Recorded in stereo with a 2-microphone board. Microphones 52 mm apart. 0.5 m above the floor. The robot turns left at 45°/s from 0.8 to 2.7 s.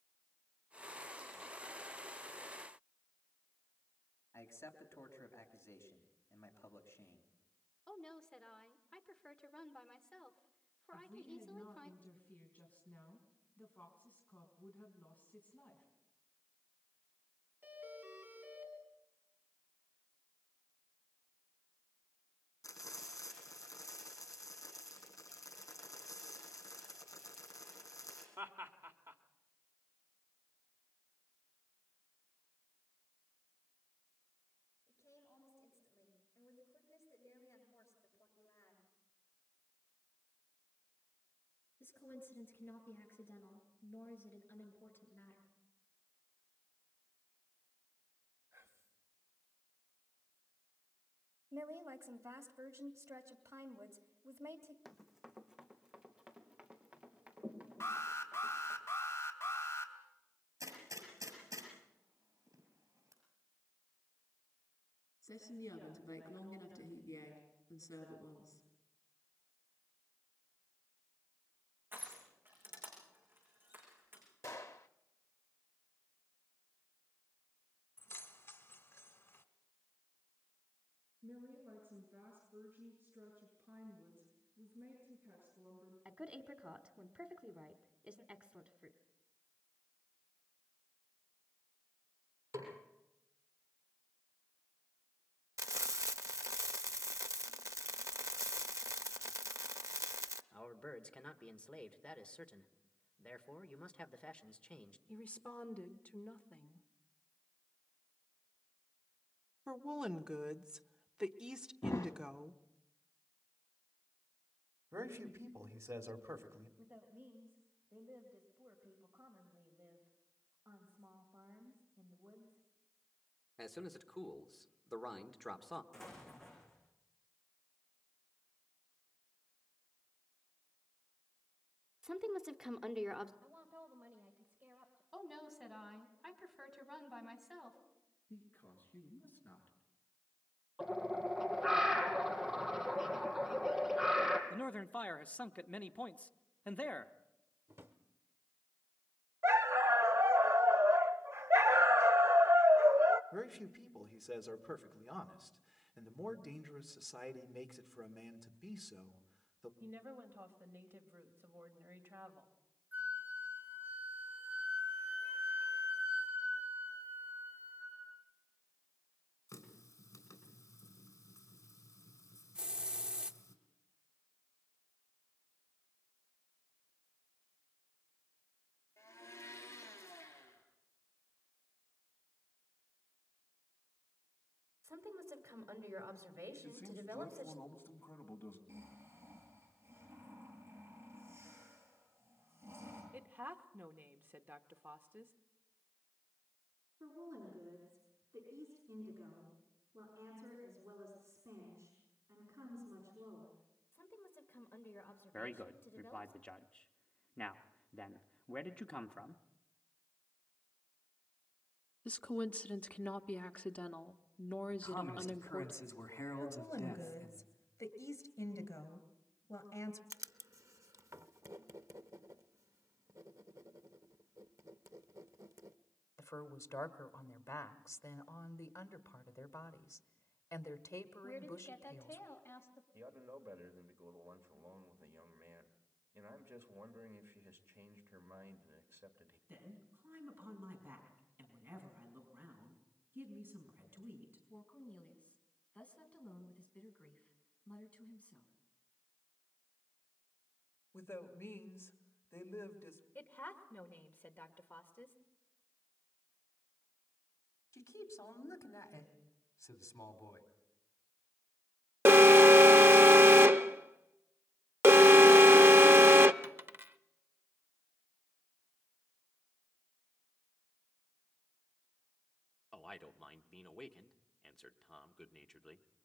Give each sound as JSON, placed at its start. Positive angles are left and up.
{"t": 4.3, "sound": "a man speaking", "side_deg": 60, "distance_m": 3.5}
{"t": 7.9, "sound": "a woman speaking", "side_deg": 10, "distance_m": 1.4}
{"t": 10.9, "sound": "a woman speaking", "side_deg": 30, "distance_m": 4.5}
{"t": 17.6, "sound": "a doorbell", "side_deg": -40, "distance_m": 5.0}
{"t": 22.6, "sound": "frying", "side_deg": 85, "distance_m": 7.0}
{"t": 28.4, "sound": "laughter", "side_deg": -50, "distance_m": 1.8}
{"t": 34.9, "sound": "a woman speaking", "side_deg": 60, "distance_m": 8.5}
{"t": 41.8, "sound": "a woman speaking", "side_deg": 40, "distance_m": 9.0}
{"t": 48.5, "sound": "whispering", "side_deg": -60, "distance_m": 2.5}
{"t": 51.5, "sound": "a woman speaking", "side_deg": -65, "distance_m": 2.5}
{"t": 54.9, "sound": "running footsteps", "side_deg": 0, "distance_m": 1.4}
{"t": 57.8, "sound": "an alarm", "side_deg": 60, "distance_m": 3.0}
{"t": 60.6, "sound": "a gunshot", "side_deg": -85, "distance_m": 6.0}
{"t": 65.2, "sound": "a woman speaking", "side_deg": 80, "distance_m": 7.5}
{"t": 71.9, "sound": "crushing", "side_deg": -40, "distance_m": 7.0}
{"t": 74.4, "sound": "a gunshot", "side_deg": 65, "distance_m": 0.7}
{"t": 78.0, "sound": "keys jangling", "side_deg": 50, "distance_m": 1.3}
{"t": 81.2, "sound": "a woman speaking", "side_deg": -40, "distance_m": 7.5}
{"t": 86.0, "sound": "a woman speaking", "side_deg": -25, "distance_m": 1.4}
{"t": 92.5, "sound": "a snare drum", "side_deg": -75, "distance_m": 6.0}
{"t": 95.6, "sound": "frying", "side_deg": -70, "distance_m": 0.7}
{"t": 100.5, "sound": "a man speaking", "side_deg": 20, "distance_m": 1.4}
{"t": 105.1, "sound": "a woman speaking", "side_deg": 25, "distance_m": 1.4}
{"t": 109.7, "sound": "a woman speaking", "side_deg": -15, "distance_m": 0.9}
{"t": 111.8, "sound": "a thud", "side_deg": 80, "distance_m": 0.9}
{"t": 114.9, "sound": "a man speaking", "side_deg": -65, "distance_m": 2.0}
{"t": 116.8, "sound": "a woman speaking", "side_deg": -45, "distance_m": 3.0}
{"t": 123.6, "sound": "a man speaking", "side_deg": 0, "distance_m": 1.3}
{"t": 125.9, "sound": "an explosion", "side_deg": 5, "distance_m": 9.5}
{"t": 132.0, "sound": "a woman speaking", "side_deg": -10, "distance_m": 0.9}
{"t": 133.4, "sound": "a woman speaking", "side_deg": -35, "distance_m": 2.0}
{"t": 135.1, "sound": "a woman speaking", "side_deg": -5, "distance_m": 4.0}
{"t": 138.3, "sound": "a man speaking", "side_deg": 35, "distance_m": 6.5}
{"t": 140.8, "sound": "a bird", "side_deg": -10, "distance_m": 3.0}
{"t": 144.5, "sound": "a man speaking", "side_deg": 25, "distance_m": 0.7}
{"t": 147.7, "sound": "a drawer", "side_deg": -55, "distance_m": 1.1}
{"t": 149.4, "sound": "a dog barking", "side_deg": -55, "distance_m": 0.5}
{"t": 153.3, "sound": "a man speaking", "side_deg": -5, "distance_m": 1.6}
{"t": 159.8, "sound": "a woman speaking", "side_deg": -50, "distance_m": 3.0}
{"t": 162.9, "sound": "a flute", "side_deg": -40, "distance_m": 8.5}
{"t": 169.5, "sound": "a running tap", "side_deg": 80, "distance_m": 3.5}
{"t": 172.6, "sound": "a hiss", "side_deg": -20, "distance_m": 1.1}
{"t": 179.0, "sound": "a blender", "side_deg": 60, "distance_m": 3.5}
{"t": 184.8, "sound": "a woman speaking", "side_deg": -65, "distance_m": 3.0}
{"t": 186.6, "sound": "a man speaking", "side_deg": 45, "distance_m": 3.0}
{"t": 188.7, "sound": "snoring", "side_deg": -55, "distance_m": 10.0}
{"t": 193.1, "sound": "a woman speaking", "side_deg": -40, "distance_m": 1.1}
{"t": 197.0, "sound": "a woman speaking", "side_deg": -70, "distance_m": 5.5}
{"t": 203.9, "sound": "a woman speaking", "side_deg": 45, "distance_m": 2.0}
{"t": 205.3, "sound": "a man speaking", "side_deg": 20, "distance_m": 0.7}
{"t": 212.1, "sound": "a woman speaking", "side_deg": 25, "distance_m": 0.8}
{"t": 214.7, "sound": "a man speaking", "side_deg": 60, "distance_m": 4.0}
{"t": 216.4, "sound": "a woman speaking", "side_deg": 65, "distance_m": 3.5}
{"t": 220.1, "sound": "writing", "side_deg": -70, "distance_m": 0.7}
{"t": 226.2, "sound": "a woman speaking", "side_deg": 60, "distance_m": 1.5}
{"t": 231.2, "sound": "a woman speaking", "side_deg": 50, "distance_m": 3.5}
{"t": 232.9, "sound": "a man speaking", "side_deg": -55, "distance_m": 1.9}
{"t": 239.5, "sound": "a woman speaking", "side_deg": -40, "distance_m": 5.5}
{"t": 244.5, "sound": "a woman speaking", "side_deg": 25, "distance_m": 3.5}
{"t": 250.9, "sound": "a woman speaking", "side_deg": 50, "distance_m": 2.5}
{"t": 253.2, "sound": "a woman speaking", "side_deg": 35, "distance_m": 2.0}
{"t": 257.7, "sound": "a man speaking", "side_deg": 70, "distance_m": 2.5}
{"t": 262.1, "sound": "an alarm", "side_deg": -45, "distance_m": 0.6}
{"t": 266.4, "sound": "a dropped coin", "side_deg": -45, "distance_m": 0.6}
{"t": 272.7, "sound": "a man speaking", "side_deg": 5, "distance_m": 1.0}